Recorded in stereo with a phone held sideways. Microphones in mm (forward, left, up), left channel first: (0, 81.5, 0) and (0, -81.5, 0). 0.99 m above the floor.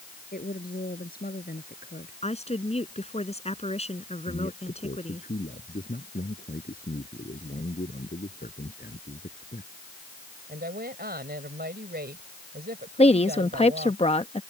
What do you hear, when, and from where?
0.3 s a woman speaking: 65° left (ahead or behind)
2.2 s a woman speaking: 40° left (ahead or behind)
4.3 s a man speaking: 65° left (ahead or behind)
10.5 s a woman speaking: 80° right
13.0 s a woman speaking: 40° left (ahead or behind)